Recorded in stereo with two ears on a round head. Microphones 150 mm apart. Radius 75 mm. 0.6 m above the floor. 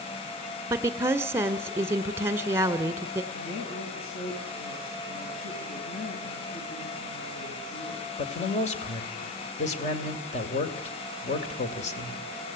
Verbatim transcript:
But because sense is in potentiality to think. But for the most part, this remnant that worked, worked hopelessly.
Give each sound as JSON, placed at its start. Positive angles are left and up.
{"t": 0.7, "sound": "a woman speaking", "side_deg": -15, "distance_m": 1.8}
{"t": 3.3, "sound": "a woman speaking", "side_deg": 60, "distance_m": 8.0}
{"t": 8.2, "sound": "a man speaking", "side_deg": 45, "distance_m": 3.0}